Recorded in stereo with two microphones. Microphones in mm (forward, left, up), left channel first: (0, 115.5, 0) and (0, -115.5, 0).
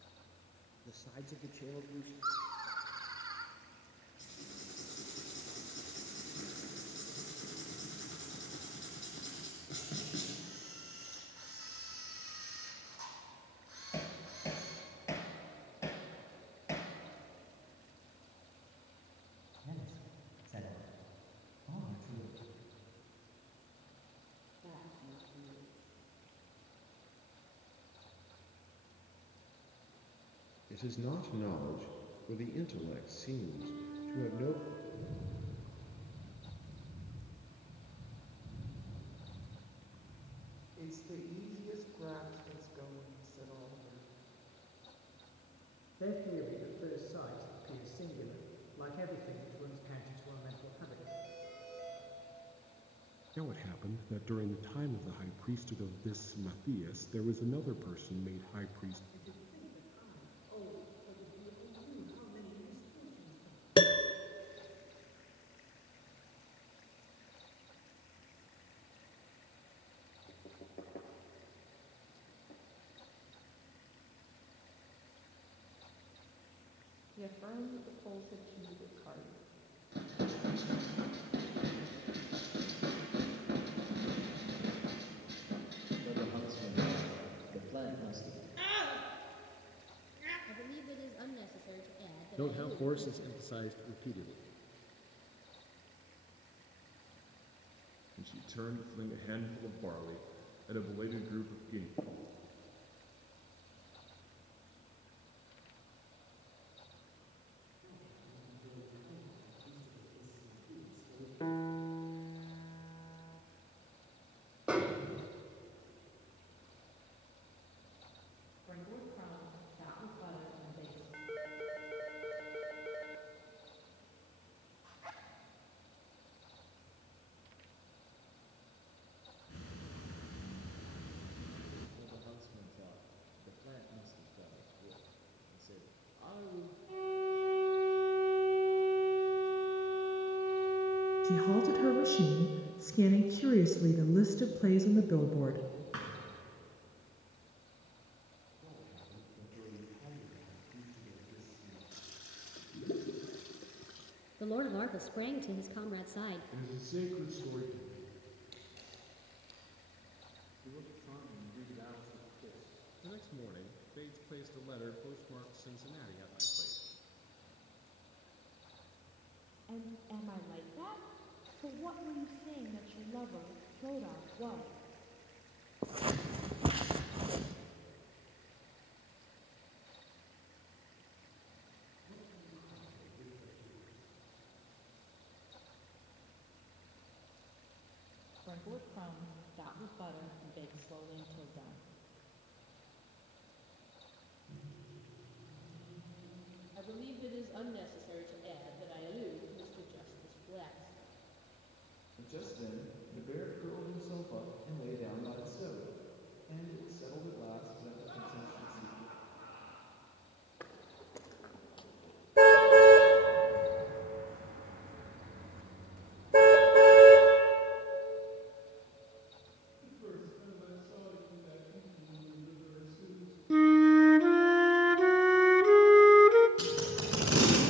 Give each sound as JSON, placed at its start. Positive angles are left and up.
{"t": 0.8, "sound": "a man speaking", "side_deg": 15, "distance_m": 1.5}
{"t": 2.2, "sound": "laughter", "side_deg": -15, "distance_m": 1.1}
{"t": 4.2, "sound": "writing", "side_deg": 55, "distance_m": 5.0}
{"t": 10.4, "sound": "a camera shutter", "side_deg": -75, "distance_m": 4.5}
{"t": 13.9, "sound": "hammering", "side_deg": 10, "distance_m": 2.5}
{"t": 19.6, "sound": "a man speaking", "side_deg": -40, "distance_m": 6.5}
{"t": 24.6, "sound": "a woman speaking", "side_deg": -35, "distance_m": 3.5}
{"t": 30.7, "sound": "a man speaking", "side_deg": 45, "distance_m": 1.8}
{"t": 33.5, "sound": "a flute", "side_deg": -35, "distance_m": 3.5}
{"t": 34.9, "sound": "a rattle", "side_deg": -45, "distance_m": 4.5}
{"t": 40.8, "sound": "a woman speaking", "side_deg": -15, "distance_m": 4.0}
{"t": 46.0, "sound": "a man speaking", "side_deg": 75, "distance_m": 4.0}
{"t": 51.1, "sound": "a doorbell", "side_deg": -45, "distance_m": 3.0}
{"t": 53.4, "sound": "a man speaking", "side_deg": -10, "distance_m": 1.1}
{"t": 59.1, "sound": "a man speaking", "side_deg": 65, "distance_m": 5.0}
{"t": 63.8, "sound": "a piano", "side_deg": 20, "distance_m": 0.7}
{"t": 70.3, "sound": "knocking", "side_deg": 45, "distance_m": 2.5}
{"t": 77.2, "sound": "a woman speaking", "side_deg": -10, "distance_m": 4.0}
{"t": 79.9, "sound": "dishes clattering", "side_deg": -45, "distance_m": 2.5}
{"t": 86.0, "sound": "a man speaking", "side_deg": -35, "distance_m": 5.0}
{"t": 88.6, "sound": "a scream", "side_deg": -60, "distance_m": 2.5}
{"t": 90.5, "sound": "a woman speaking", "side_deg": 20, "distance_m": 1.2}
{"t": 92.4, "sound": "a man speaking", "side_deg": 25, "distance_m": 1.1}
{"t": 98.2, "sound": "a man speaking", "side_deg": -20, "distance_m": 1.7}
{"t": 102.0, "sound": "tapping", "side_deg": 15, "distance_m": 3.0}
{"t": 107.8, "sound": "a man speaking", "side_deg": -50, "distance_m": 8.0}
{"t": 111.4, "sound": "a piano", "side_deg": 20, "distance_m": 1.0}
{"t": 114.7, "sound": "a snare drum", "side_deg": -5, "distance_m": 1.6}
{"t": 118.7, "sound": "a woman speaking", "side_deg": 25, "distance_m": 6.0}
{"t": 121.1, "sound": "a phone ringing", "side_deg": 0, "distance_m": 1.4}
{"t": 124.8, "sound": "a zipper", "side_deg": -20, "distance_m": 3.0}
{"t": 129.5, "sound": "ticking", "side_deg": 85, "distance_m": 2.5}
{"t": 132.0, "sound": "a man speaking", "side_deg": -50, "distance_m": 2.5}
{"t": 136.9, "sound": "a violin", "side_deg": -30, "distance_m": 4.5}
{"t": 141.2, "sound": "a woman speaking", "side_deg": 15, "distance_m": 1.3}
{"t": 145.9, "sound": "a thud", "side_deg": -80, "distance_m": 5.5}
{"t": 148.6, "sound": "a man speaking", "side_deg": -30, "distance_m": 6.0}
{"t": 151.9, "sound": "a toilet flushing", "side_deg": 70, "distance_m": 0.7}
{"t": 154.4, "sound": "a woman speaking", "side_deg": 25, "distance_m": 1.3}
{"t": 156.5, "sound": "a man speaking", "side_deg": -70, "distance_m": 4.0}
{"t": 158.5, "sound": "a camera shutter", "side_deg": -45, "distance_m": 4.0}
{"t": 160.6, "sound": "a man speaking", "side_deg": -30, "distance_m": 4.0}
{"t": 163.0, "sound": "a man speaking", "side_deg": 15, "distance_m": 1.3}
{"t": 166.4, "sound": "a bell", "side_deg": 60, "distance_m": 0.6}
{"t": 169.7, "sound": "a woman speaking", "side_deg": -5, "distance_m": 3.5}
{"t": 175.8, "sound": "scissors", "side_deg": -25, "distance_m": 1.3}
{"t": 182.0, "sound": "a man speaking", "side_deg": -75, "distance_m": 7.5}
{"t": 188.4, "sound": "a woman speaking", "side_deg": -20, "distance_m": 2.5}
{"t": 194.5, "sound": "a microwave", "side_deg": -80, "distance_m": 9.5}
{"t": 196.8, "sound": "a woman speaking", "side_deg": -25, "distance_m": 3.0}
{"t": 202.2, "sound": "a man speaking", "side_deg": 25, "distance_m": 6.5}
{"t": 208.1, "sound": "laughter", "side_deg": 55, "distance_m": 6.0}
{"t": 210.6, "sound": "footsteps", "side_deg": 5, "distance_m": 2.5}
{"t": 212.4, "sound": "a car horn", "side_deg": -35, "distance_m": 3.0}
{"t": 219.8, "sound": "a man speaking", "side_deg": -25, "distance_m": 10.0}
{"t": 223.5, "sound": "a flute", "side_deg": -5, "distance_m": 0.7}
{"t": 226.6, "sound": "tape being pulled", "side_deg": -90, "distance_m": 8.0}